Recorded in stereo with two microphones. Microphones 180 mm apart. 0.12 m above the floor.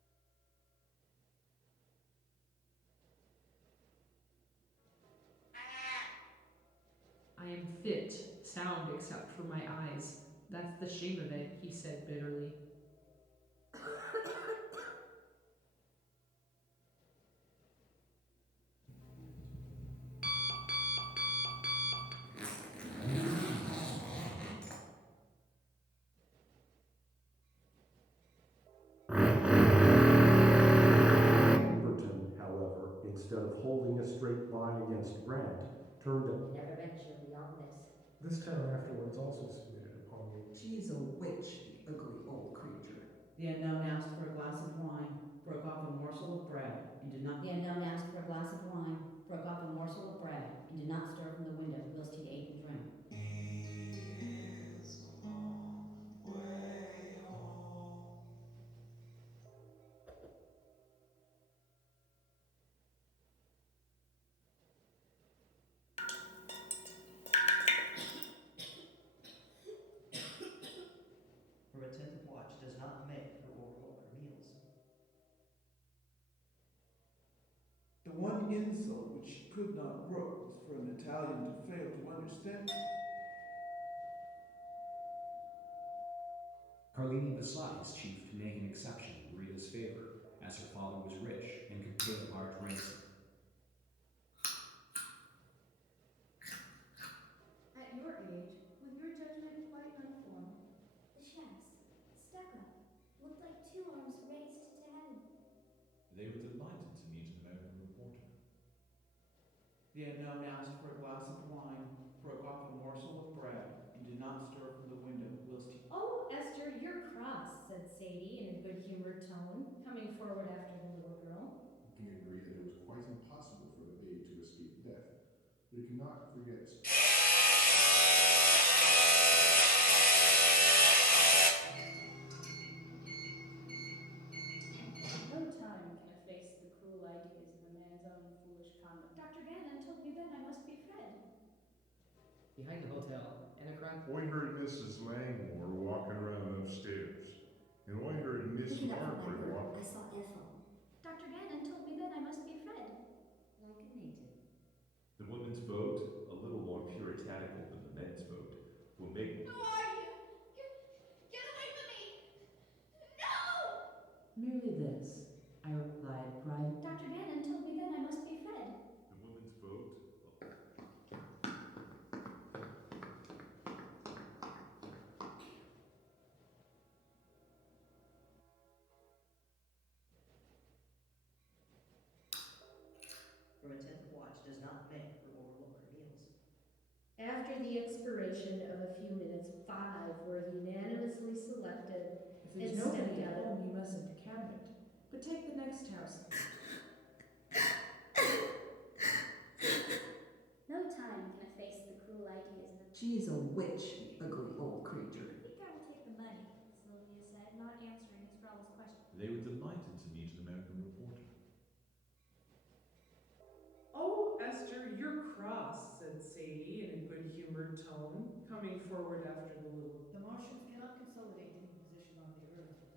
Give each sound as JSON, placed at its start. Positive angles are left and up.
{"t": 5.5, "sound": "a cat meowing", "side_deg": 55, "distance_m": 1.7}
{"t": 7.4, "sound": "a woman speaking", "side_deg": 10, "distance_m": 1.1}
{"t": 13.7, "sound": "a cough", "side_deg": -20, "distance_m": 1.1}
{"t": 18.9, "sound": "an alarm clock", "side_deg": 55, "distance_m": 0.8}
{"t": 22.2, "sound": "a zipper", "side_deg": 5, "distance_m": 1.3}
{"t": 29.1, "sound": "a drill", "side_deg": -5, "distance_m": 0.5}
{"t": 31.7, "sound": "a man speaking", "side_deg": -20, "distance_m": 1.1}
{"t": 36.4, "sound": "a woman speaking", "side_deg": 5, "distance_m": 2.5}
{"t": 38.2, "sound": "a man speaking", "side_deg": -15, "distance_m": 1.9}
{"t": 40.5, "sound": "a woman speaking", "side_deg": 15, "distance_m": 2.0}
{"t": 43.4, "sound": "a woman speaking", "side_deg": -45, "distance_m": 1.9}
{"t": 47.4, "sound": "a woman speaking", "side_deg": 30, "distance_m": 2.5}
{"t": 53.1, "sound": "a guitar", "side_deg": 25, "distance_m": 1.0}
{"t": 60.1, "sound": "a whoosh", "side_deg": -10, "distance_m": 1.0}
{"t": 66.0, "sound": "dripping", "side_deg": 40, "distance_m": 0.6}
{"t": 68.0, "sound": "a cough", "side_deg": -60, "distance_m": 2.0}
{"t": 71.7, "sound": "a man speaking", "side_deg": 5, "distance_m": 3.0}
{"t": 78.0, "sound": "a woman speaking", "side_deg": 50, "distance_m": 2.0}
{"t": 82.7, "sound": "a clink", "side_deg": 30, "distance_m": 1.3}
{"t": 86.9, "sound": "a man speaking", "side_deg": -10, "distance_m": 2.0}
{"t": 92.0, "sound": "chewing", "side_deg": 55, "distance_m": 1.4}
{"t": 97.7, "sound": "a woman speaking", "side_deg": -20, "distance_m": 2.0}
{"t": 101.1, "sound": "a woman speaking", "side_deg": -55, "distance_m": 3.0}
{"t": 106.1, "sound": "a man speaking", "side_deg": -50, "distance_m": 1.9}
{"t": 109.9, "sound": "a woman speaking", "side_deg": -50, "distance_m": 2.0}
{"t": 115.9, "sound": "a woman speaking", "side_deg": 30, "distance_m": 2.5}
{"t": 121.8, "sound": "a man speaking", "side_deg": -30, "distance_m": 3.0}
{"t": 126.8, "sound": "hammering", "side_deg": 60, "distance_m": 0.8}
{"t": 131.6, "sound": "a microwave", "side_deg": -60, "distance_m": 3.0}
{"t": 135.3, "sound": "a woman speaking", "side_deg": -25, "distance_m": 2.5}
{"t": 139.2, "sound": "a woman speaking", "side_deg": -40, "distance_m": 2.5}
{"t": 142.6, "sound": "a man speaking", "side_deg": -30, "distance_m": 1.3}
{"t": 144.1, "sound": "a man speaking", "side_deg": -20, "distance_m": 1.2}
{"t": 148.7, "sound": "a woman speaking", "side_deg": -25, "distance_m": 1.9}
{"t": 151.0, "sound": "a woman speaking", "side_deg": 5, "distance_m": 1.7}
{"t": 153.6, "sound": "a woman speaking", "side_deg": -50, "distance_m": 2.0}
{"t": 155.2, "sound": "a man speaking", "side_deg": -25, "distance_m": 1.9}
{"t": 159.4, "sound": "a shout", "side_deg": 5, "distance_m": 3.0}
{"t": 164.4, "sound": "a woman speaking", "side_deg": -10, "distance_m": 1.2}
{"t": 166.8, "sound": "a woman speaking", "side_deg": 25, "distance_m": 2.0}
{"t": 169.1, "sound": "a man speaking", "side_deg": -15, "distance_m": 1.1}
{"t": 170.4, "sound": "running footsteps", "side_deg": 55, "distance_m": 1.6}
{"t": 175.4, "sound": "whispering", "side_deg": -30, "distance_m": 2.0}
{"t": 182.3, "sound": "chewing", "side_deg": 40, "distance_m": 1.6}
{"t": 183.6, "sound": "a man speaking", "side_deg": 55, "distance_m": 2.5}
{"t": 187.2, "sound": "a woman speaking", "side_deg": 45, "distance_m": 2.5}
{"t": 192.4, "sound": "a woman speaking", "side_deg": -25, "distance_m": 1.8}
{"t": 196.3, "sound": "crying", "side_deg": 45, "distance_m": 0.6}
{"t": 200.7, "sound": "a woman speaking", "side_deg": -15, "distance_m": 1.7}
{"t": 202.9, "sound": "a woman speaking", "side_deg": 20, "distance_m": 1.1}
{"t": 205.3, "sound": "a woman speaking", "side_deg": 25, "distance_m": 1.1}
{"t": 209.1, "sound": "a man speaking", "side_deg": -5, "distance_m": 1.1}
{"t": 213.9, "sound": "a woman speaking", "side_deg": -15, "distance_m": 1.9}
{"t": 220.1, "sound": "a man speaking", "side_deg": -60, "distance_m": 2.5}